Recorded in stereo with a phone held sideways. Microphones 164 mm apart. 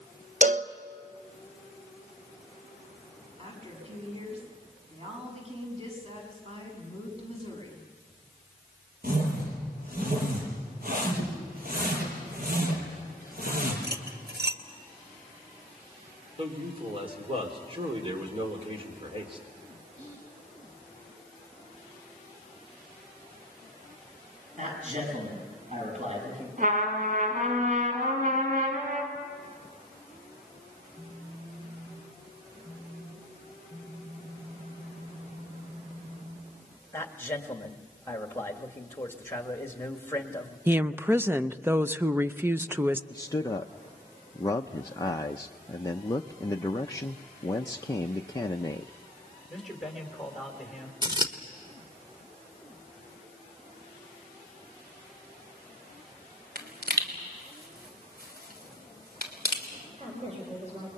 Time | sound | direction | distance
0.4 | a cowbell | 50° right (ahead or behind) | 0.9 m
3.4 | a woman speaking | 40° right (ahead or behind) | 7 m
9.0 | a whoosh | 65° right (ahead or behind) | 7 m
13.8 | cutlery clinking | 80° right | 1.1 m
16.4 | a man speaking | 35° right (ahead or behind) | 4 m
20.0 | whispering | 25° right (ahead or behind) | 8.5 m
24.6 | a man speaking | 50° right (ahead or behind) | 8.5 m
26.6 | a trumpet | 55° right (ahead or behind) | 4.5 m
30.8 | a phone buzzing | 70° right (ahead or behind) | 2.5 m
36.9 | a man speaking | 15° left (ahead or behind) | 2 m
40.7 | a woman speaking | 15° right (ahead or behind) | 0.5 m
43.1 | a man speaking | 20° left (ahead or behind) | 0.5 m
49.5 | a man speaking | centre (ahead or behind) | 4 m
51.0 | scissors | 30° right (ahead or behind) | 1.5 m
56.5 | a pop | 75° right (ahead or behind) | 3 m
60.0 | a woman speaking | 40° right (ahead or behind) | 5 m